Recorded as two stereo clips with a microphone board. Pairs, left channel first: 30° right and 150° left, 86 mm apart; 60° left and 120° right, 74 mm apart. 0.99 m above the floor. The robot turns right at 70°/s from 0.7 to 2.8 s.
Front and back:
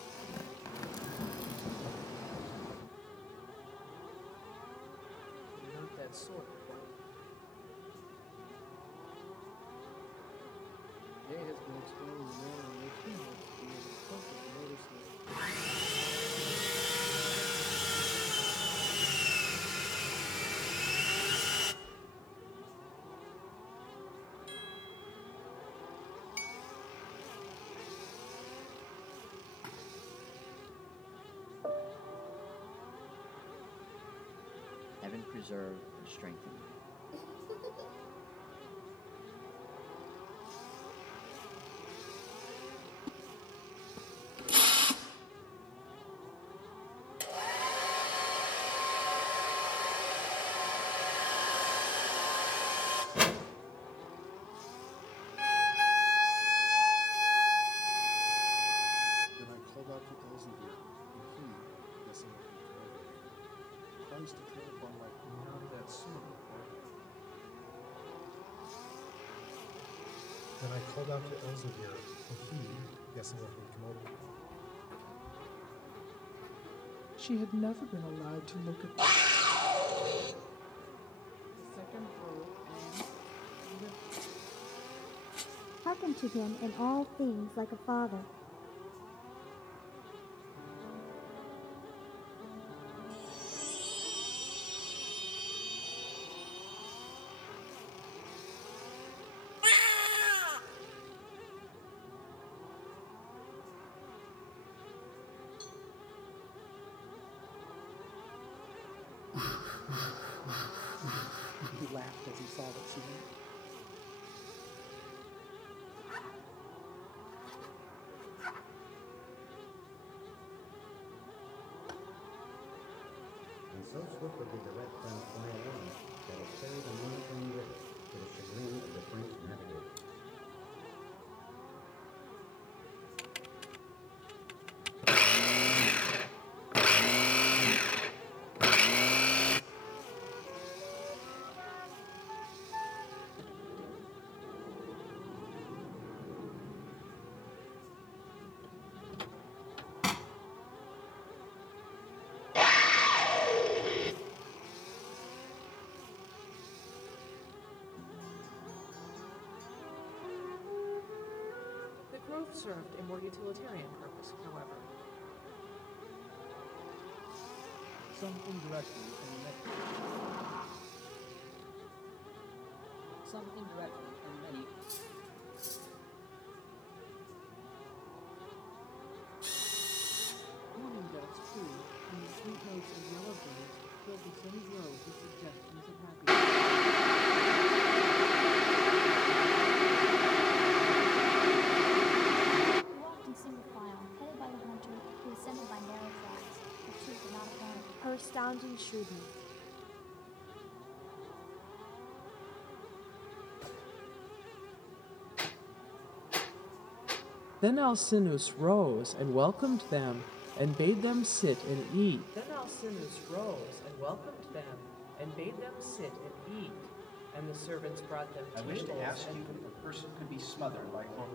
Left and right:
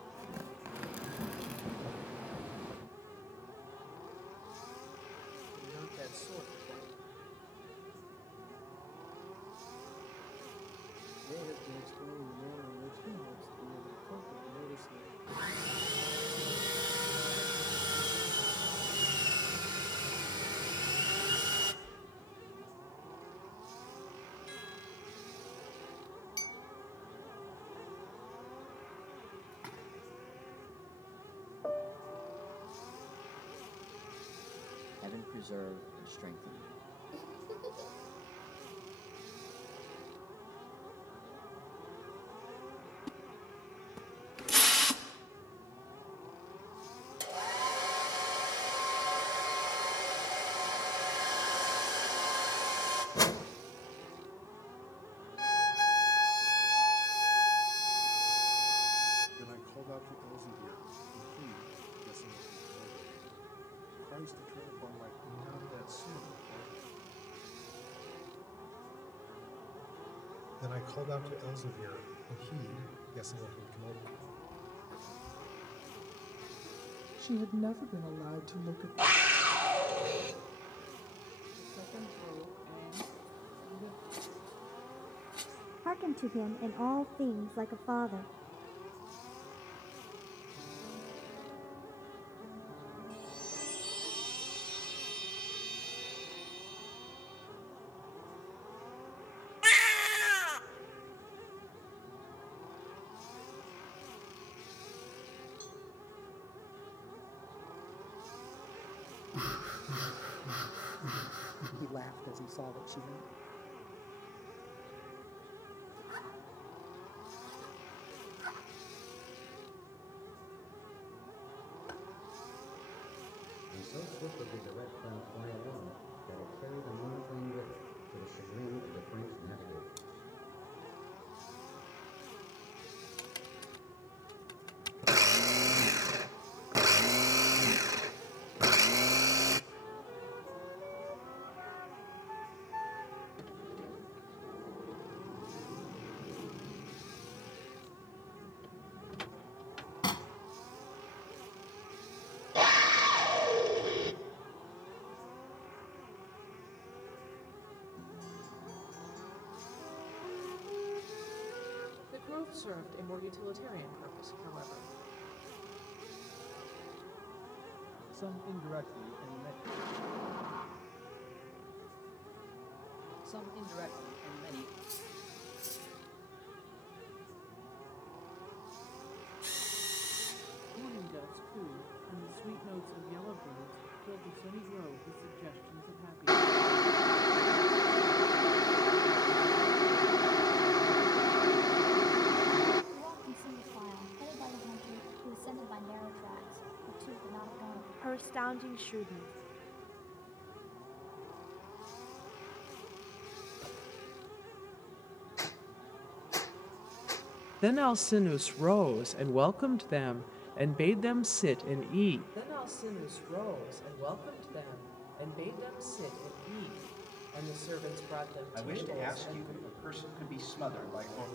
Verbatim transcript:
Not that sort. They have to explain the manner in which he has to be able to cope with noticing. Heaven preserve and strengthen you. Then I called out to Elzevir, and he, guessing what he told me, Christ declared upon my not that soon. Then I called out to Elzevir, and he, guessing what he promoted. She had never been allowed to look at the second row and hearken to him in all things like a father. He laughed as he saw what she meant. And so swift would be the Red Cloud fly along that it carried the monitoring with it to the chagrin of the French navigators. Both served a more utilitarian purpose, however. Some indirectly and many. Some indirectly and many. Morning doves, too, and the sweet notes of yellow birds filled the sunny grove with suggestions of happiness. Her astounding shrewdness. Then Alcinous rose and welcomed them and bade them sit and eat. Then Alcinous rose and welcomed them and bade them sit and eat. And the servants brought them I wish to ask you if a person could be smothered like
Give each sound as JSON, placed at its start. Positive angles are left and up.
{"t": 0.1, "sound": "tearing paper", "azimuth_deg": -70, "distance_m": 1.4}
{"t": 5.5, "sound": "a man speaking", "azimuth_deg": -70, "distance_m": 1.8}
{"t": 11.3, "sound": "a man speaking", "azimuth_deg": -100, "distance_m": 1.5}
{"t": 15.3, "sound": "sawing", "azimuth_deg": -120, "distance_m": 1.8}
{"t": 21.8, "sound": "a whoosh", "azimuth_deg": -165, "distance_m": 1.7}
{"t": 24.5, "sound": "a chime", "azimuth_deg": 160, "distance_m": 6.0}
{"t": 26.4, "sound": "a clink", "azimuth_deg": 85, "distance_m": 0.9}
{"t": 29.5, "sound": "a splash", "azimuth_deg": 170, "distance_m": 8.0}
{"t": 31.6, "sound": "a piano", "azimuth_deg": 120, "distance_m": 0.6}
{"t": 35.0, "sound": "a man speaking", "azimuth_deg": -135, "distance_m": 1.1}
{"t": 37.1, "sound": "a giggle", "azimuth_deg": -155, "distance_m": 5.0}
{"t": 43.1, "sound": "a splash", "azimuth_deg": 145, "distance_m": 1.7}
{"t": 47.2, "sound": "a hair dryer", "azimuth_deg": -140, "distance_m": 6.0}
{"t": 53.1, "sound": "a whoosh", "azimuth_deg": 75, "distance_m": 1.1}
{"t": 55.4, "sound": "a violin", "azimuth_deg": 80, "distance_m": 1.3}
{"t": 59.4, "sound": "a man speaking", "azimuth_deg": 180, "distance_m": 1.6}
{"t": 65.2, "sound": "a man speaking", "azimuth_deg": -160, "distance_m": 7.5}
{"t": 70.6, "sound": "a man speaking", "azimuth_deg": -85, "distance_m": 3.5}
{"t": 74.0, "sound": "footsteps", "azimuth_deg": -135, "distance_m": 3.5}
{"t": 77.2, "sound": "a woman speaking", "azimuth_deg": -110, "distance_m": 1.6}
{"t": 79.0, "sound": "a scream", "azimuth_deg": 175, "distance_m": 3.0}
{"t": 81.6, "sound": "a woman speaking", "azimuth_deg": -110, "distance_m": 1.9}
{"t": 82.9, "sound": "chopping", "azimuth_deg": -125, "distance_m": 5.0}
{"t": 85.8, "sound": "a woman speaking", "azimuth_deg": -70, "distance_m": 0.6}
{"t": 90.5, "sound": "a piano", "azimuth_deg": 165, "distance_m": 8.5}
{"t": 93.1, "sound": "a chime", "azimuth_deg": 135, "distance_m": 4.0}
{"t": 99.6, "sound": "a baby crying", "azimuth_deg": 150, "distance_m": 0.9}
{"t": 105.6, "sound": "a cowbell", "azimuth_deg": 120, "distance_m": 5.0}
{"t": 109.3, "sound": "breathing", "azimuth_deg": 170, "distance_m": 6.5}
{"t": 111.8, "sound": "a man speaking", "azimuth_deg": 95, "distance_m": 0.7}
{"t": 116.0, "sound": "a zipper", "azimuth_deg": -110, "distance_m": 1.4}
{"t": 121.9, "sound": "tapping", "azimuth_deg": 115, "distance_m": 2.0}
{"t": 123.7, "sound": "a man speaking", "azimuth_deg": 100, "distance_m": 3.5}
{"t": 130.0, "sound": "chewing", "azimuth_deg": 155, "distance_m": 3.5}
{"t": 133.2, "sound": "typing on a keyboard", "azimuth_deg": 70, "distance_m": 0.8}
{"t": 135.0, "sound": "a blender", "azimuth_deg": -100, "distance_m": 0.5}
{"t": 139.7, "sound": "a flute", "azimuth_deg": -155, "distance_m": 1.9}
{"t": 143.4, "sound": "a sliding door", "azimuth_deg": 155, "distance_m": 2.0}
{"t": 150.0, "sound": "knocking", "azimuth_deg": 65, "distance_m": 1.1}
{"t": 152.6, "sound": "a scream", "azimuth_deg": -110, "distance_m": 2.0}
{"t": 158.0, "sound": "a guitar", "azimuth_deg": -140, "distance_m": 6.5}
{"t": 159.8, "sound": "a flute", "azimuth_deg": -170, "distance_m": 2.5}
{"t": 162.1, "sound": "a woman speaking", "azimuth_deg": -150, "distance_m": 3.5}
{"t": 168.1, "sound": "a man speaking", "azimuth_deg": -165, "distance_m": 0.8}
{"t": 169.6, "sound": "an explosion", "azimuth_deg": -155, "distance_m": 8.5}
{"t": 173.2, "sound": "a man speaking", "azimuth_deg": 160, "distance_m": 2.0}
{"t": 174.8, "sound": "cutlery clinking", "azimuth_deg": -165, "distance_m": 7.0}
{"t": 179.4, "sound": "a drill", "azimuth_deg": 180, "distance_m": 6.0}
{"t": 180.8, "sound": "a woman speaking", "azimuth_deg": -70, "distance_m": 1.2}
{"t": 186.3, "sound": "boiling", "azimuth_deg": 55, "distance_m": 0.7}
{"t": 192.9, "sound": "a woman speaking", "azimuth_deg": -125, "distance_m": 6.5}
{"t": 198.0, "sound": "a woman speaking", "azimuth_deg": -10, "distance_m": 0.6}
{"t": 203.6, "sound": "a gunshot", "azimuth_deg": -90, "distance_m": 3.5}
{"t": 205.4, "sound": "a whoosh", "azimuth_deg": 40, "distance_m": 0.7}
{"t": 207.6, "sound": "a woman speaking", "azimuth_deg": 160, "distance_m": 0.6}
{"t": 212.3, "sound": "a woman speaking", "azimuth_deg": -135, "distance_m": 3.5}
{"t": 218.5, "sound": "a man speaking", "azimuth_deg": 140, "distance_m": 6.5}